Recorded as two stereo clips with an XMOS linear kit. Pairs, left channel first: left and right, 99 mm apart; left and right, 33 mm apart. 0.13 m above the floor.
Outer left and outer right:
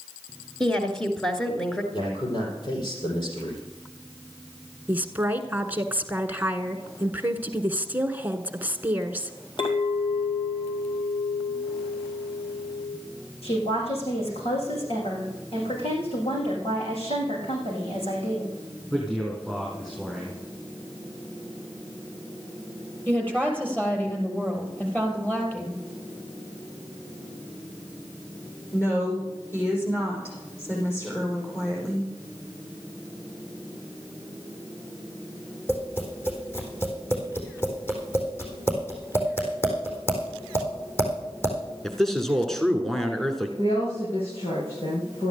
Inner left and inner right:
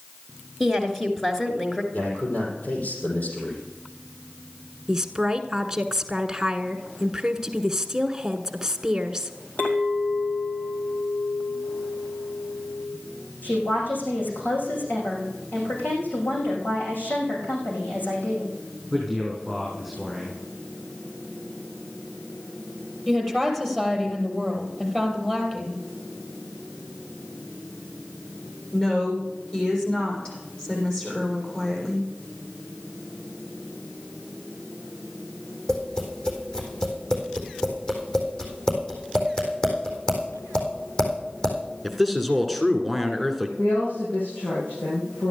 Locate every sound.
0.6 s a woman speaking: 5° left (ahead or behind), 2 m
1.9 s a man speaking: 60° left (ahead or behind), 4.5 m
4.9 s a woman speaking: 15° right (ahead or behind), 1.2 m
9.6 s a clink: 55° left (ahead or behind), 2.5 m
13.4 s a woman speaking: 80° left, 7 m
18.9 s a man speaking: 5° left (ahead or behind), 4.5 m
23.1 s a woman speaking: 10° left (ahead or behind), 3.5 m
28.7 s a woman speaking: 25° left (ahead or behind), 6.5 m
35.7 s tapping: 25° left (ahead or behind), 4 m
41.8 s a man speaking: 5° left (ahead or behind), 1.5 m
43.6 s a woman speaking: 75° left (ahead or behind), 6.5 m